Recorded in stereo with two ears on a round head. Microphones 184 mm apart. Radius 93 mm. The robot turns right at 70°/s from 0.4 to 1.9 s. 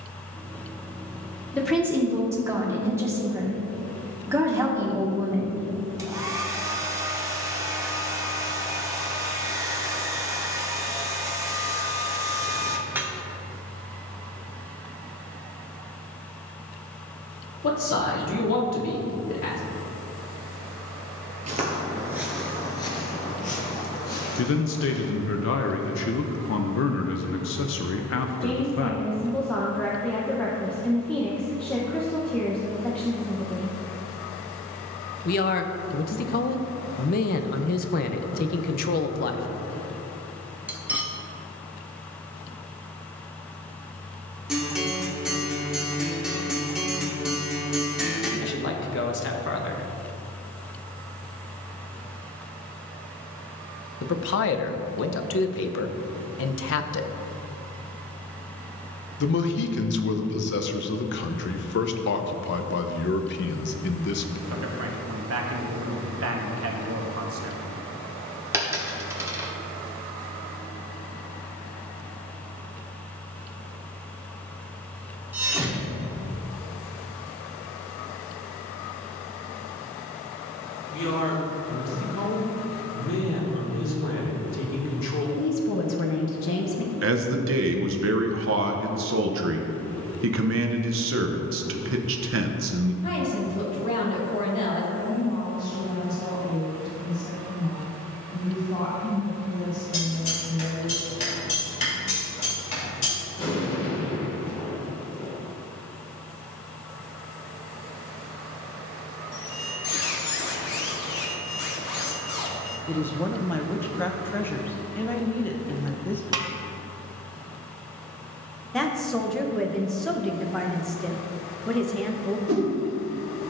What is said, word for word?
The prince invoked God and addressing her, God help you, old woman. What size do you want to be? It asked. She then stated in her diary that she looked upon Bernard as an accessory after James the fact. Sang a simple song directly after breakfast, and the phoenix shed crystal tears of affectionate sympathy. We are, what does he call it? A man on his planet, taking control of life. I should like to go a step farther. The proprietor went up to the paper and tapped it. The Mohicans were the possessors of the country first occupied by the Europeans in this... Oh, never mind. I'm back into the room, banging the cabin door upon step. We are, what does he call it? Man on his planet, taking control. These poets were named James Mc... As the day was very hot and sultry, he commanded his servants to pitch tents in... Hyacinth looked round at Coronel as... One wall stood on a salt lake to the second wall, and we fought him pitilessly in the village. It is one of my witchcraft treasures, and I need it in my business. That soldier who had been so dignified and stiff put his hand over...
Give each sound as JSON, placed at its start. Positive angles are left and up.
{"t": 1.5, "sound": "a woman speaking", "side_deg": 10, "distance_m": 1.3}
{"t": 6.0, "sound": "a hair dryer", "side_deg": -15, "distance_m": 1.0}
{"t": 12.9, "sound": "dripping", "side_deg": -10, "distance_m": 0.6}
{"t": 17.6, "sound": "a man speaking", "side_deg": 85, "distance_m": 2.5}
{"t": 21.5, "sound": "footsteps", "side_deg": -35, "distance_m": 1.6}
{"t": 24.4, "sound": "a man speaking", "side_deg": 65, "distance_m": 0.5}
{"t": 28.4, "sound": "a woman speaking", "side_deg": 5, "distance_m": 0.8}
{"t": 35.2, "sound": "a man speaking", "side_deg": 45, "distance_m": 0.6}
{"t": 40.7, "sound": "cutlery clinking", "side_deg": -10, "distance_m": 0.7}
{"t": 44.5, "sound": "a guitar", "side_deg": -5, "distance_m": 1.2}
{"t": 48.4, "sound": "a man speaking", "side_deg": 55, "distance_m": 1.0}
{"t": 54.0, "sound": "a man speaking", "side_deg": 65, "distance_m": 0.6}
{"t": 59.2, "sound": "a man speaking", "side_deg": 60, "distance_m": 0.7}
{"t": 64.5, "sound": "a man speaking", "side_deg": -75, "distance_m": 1.2}
{"t": 68.5, "sound": "a dropped coin", "side_deg": -15, "distance_m": 1.0}
{"t": 75.3, "sound": "a thud", "side_deg": -10, "distance_m": 0.9}
{"t": 80.9, "sound": "a man speaking", "side_deg": 75, "distance_m": 2.0}
{"t": 85.4, "sound": "a woman speaking", "side_deg": 70, "distance_m": 1.0}
{"t": 87.0, "sound": "a man speaking", "side_deg": -65, "distance_m": 0.6}
{"t": 93.0, "sound": "a woman speaking", "side_deg": 40, "distance_m": 2.5}
{"t": 95.0, "sound": "a woman speaking", "side_deg": 30, "distance_m": 2.0}
{"t": 99.9, "sound": "scissors", "side_deg": 35, "distance_m": 2.5}
{"t": 103.4, "sound": "an explosion", "side_deg": 25, "distance_m": 1.8}
{"t": 109.3, "sound": "a squeak", "side_deg": 50, "distance_m": 1.1}
{"t": 112.9, "sound": "a woman speaking", "side_deg": 10, "distance_m": 0.7}
{"t": 116.3, "sound": "a snare drum", "side_deg": -20, "distance_m": 0.6}
{"t": 118.7, "sound": "a woman speaking", "side_deg": 0, "distance_m": 0.8}
{"t": 122.5, "sound": "a whoosh", "side_deg": -75, "distance_m": 1.6}